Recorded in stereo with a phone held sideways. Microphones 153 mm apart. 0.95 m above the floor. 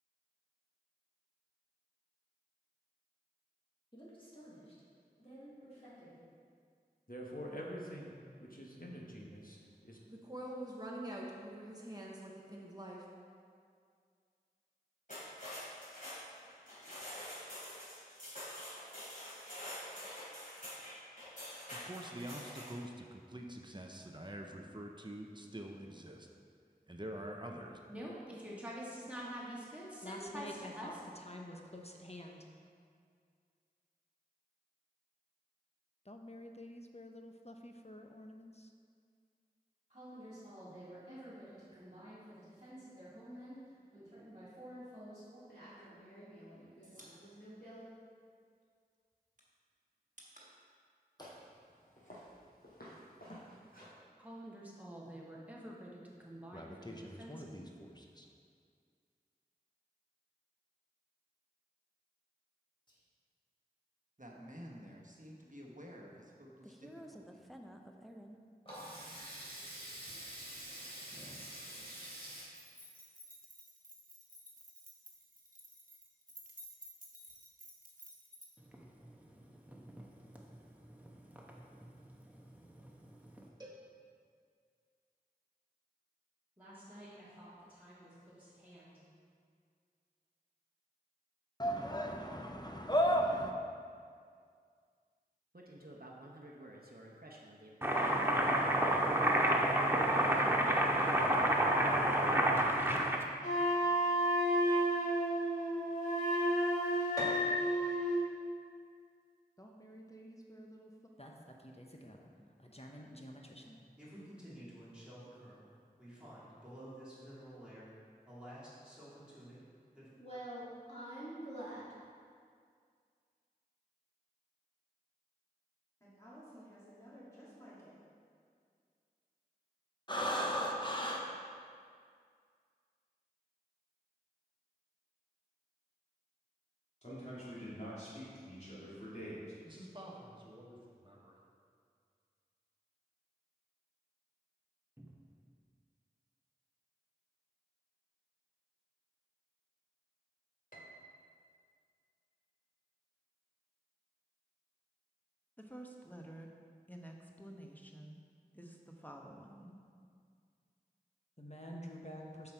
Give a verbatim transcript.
He looked astonished, then reflected. Therefore, everything which is in a genus is. The coil was running out over his hands like a thing of life. Of course, the obstacles to complete success that I have referred to still exist, and there are others. No, if your druggist does not have these goods, last night I thought the time was close at hand. Don't married ladies wear little fluffy fur ornaments? Hollanders all they were ever willing to combine for the defense of their homeland when threatened by foreign foes or back from married alien because of no bill. Hollanders all they were ever ready to combine. Gravitation is one of these forces. That man there seemed to be aware of his hopeless. The heroes of the Fena of Erin. Last night I thought the time was close at hand. Put into about one hundred words your impression of the Don't married ladies wear little fluff. Thus, a few days ago, a German geometrician. If we continue to unshell the kernel, we find below this mineral layer a last silver tunic that. Well, I'm glad. And Allison has another just like it. Sometimes we did not speak to each other for days. Missus Boffin has a wonderful memory. The first letter in explanation is the following. The man drew back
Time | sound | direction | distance
3.9 | a woman speaking | 30° left (ahead or behind) | 1.4 m
7.1 | a man speaking | 60° left (ahead or behind) | 1.1 m
10.1 | a woman speaking | 25° right (ahead or behind) | 0.9 m
15.1 | cutlery clinking | 55° left (ahead or behind) | 3 m
21.7 | a man speaking | 30° right (ahead or behind) | 0.6 m
27.9 | a woman speaking | 10° right (ahead or behind) | 1.5 m
30.0 | a woman speaking | 40° left (ahead or behind) | 0.7 m
36.0 | a woman speaking | 40° left (ahead or behind) | 0.5 m
39.9 | a woman speaking | 40° right (ahead or behind) | 2 m
45.5 | a woman speaking | 80° left | 2 m
46.8 | a pop | 55° right (ahead or behind) | 1.2 m
51.2 | footsteps | 25° left (ahead or behind) | 2 m
54.2 | a woman speaking | 10° right (ahead or behind) | 1.1 m
56.5 | a man speaking | 25° left (ahead or behind) | 0.7 m
62.9 | whispering | 30° left (ahead or behind) | 1.6 m
64.2 | a man speaking | 55° right (ahead or behind) | 1.0 m
66.6 | a woman speaking | centre (ahead or behind) | 0.5 m
68.7 | a running tap | 35° left (ahead or behind) | 2.5 m
72.5 | keys jangling | 55° right (ahead or behind) | 1.2 m
78.6 | boiling | 10° right (ahead or behind) | 0.8 m
83.6 | a cowbell | 25° right (ahead or behind) | 0.9 m
86.6 | a woman speaking | 10° right (ahead or behind) | 1.8 m
91.6 | a shout | 25° left (ahead or behind) | 0.6 m
95.5 | a man speaking | 70° right (ahead or behind) | 0.7 m
97.8 | chopping | 15° right (ahead or behind) | 0.6 m
103.4 | a flute | 50° left (ahead or behind) | 1.6 m
107.2 | a piano | 25° left (ahead or behind) | 1.2 m
109.6 | a woman speaking | 20° left (ahead or behind) | 0.6 m
111.2 | a man speaking | 40° left (ahead or behind) | 0.7 m
114.0 | a man speaking | 5° right (ahead or behind) | 2.5 m
120.2 | a woman speaking | 45° left (ahead or behind) | 2 m
126.0 | a woman speaking | 20° left (ahead or behind) | 2.5 m
130.1 | breathing | 30° left (ahead or behind) | 0.7 m
137.0 | a man speaking | 45° left (ahead or behind) | 2.5 m
139.6 | a man speaking | 30° right (ahead or behind) | 1.3 m
145.0 | a cupboard door | 15° right (ahead or behind) | 0.8 m
150.7 | a piano | 60° left (ahead or behind) | 0.9 m
155.6 | a woman speaking | 10° left (ahead or behind) | 0.8 m
161.4 | a woman speaking | 45° left (ahead or behind) | 0.9 m